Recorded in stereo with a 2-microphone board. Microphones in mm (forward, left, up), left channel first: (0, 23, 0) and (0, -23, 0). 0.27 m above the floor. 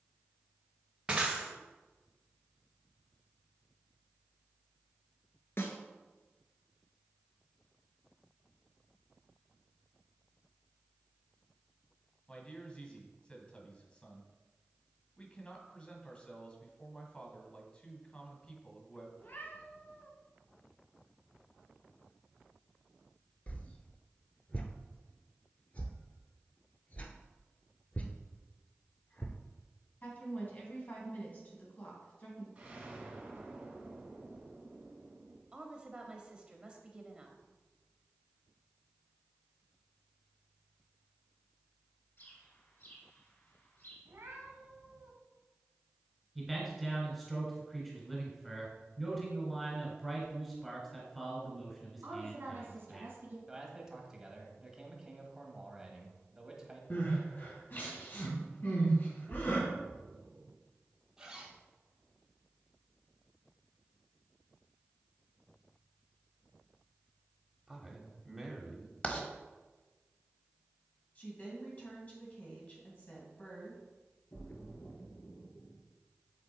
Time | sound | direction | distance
1.1 | breaking glass | 20° right (ahead or behind) | 2 m
5.6 | a snare drum | 60° left (ahead or behind) | 0.9 m
12.3 | a man speaking | 25° left (ahead or behind) | 1.6 m
19.2 | a cat meowing | 45° left (ahead or behind) | 1.0 m
23.5 | a whoosh | 35° left (ahead or behind) | 0.8 m
30.0 | a woman speaking | 40° left (ahead or behind) | 2 m
32.5 | an explosion | 25° right (ahead or behind) | 1.8 m
35.5 | a woman speaking | 20° right (ahead or behind) | 0.9 m
42.2 | a bird | 55° left (ahead or behind) | 2 m
44.0 | a cat meowing | 75° right (ahead or behind) | 2.5 m
46.4 | a man speaking | 5° left (ahead or behind) | 1.6 m
52.0 | a woman speaking | 55° right (ahead or behind) | 1.6 m
53.5 | a man speaking | 15° right (ahead or behind) | 1.3 m
56.9 | crying | 50° left (ahead or behind) | 3 m
59.3 | a splash | 35° right (ahead or behind) | 0.6 m
61.2 | a zipper | 15° right (ahead or behind) | 1.4 m
67.7 | a man speaking | centre (ahead or behind) | 0.9 m
69.0 | writing | 35° left (ahead or behind) | 0.9 m
71.2 | a woman speaking | 35° left (ahead or behind) | 2 m
74.3 | a splash | 60° left (ahead or behind) | 1.1 m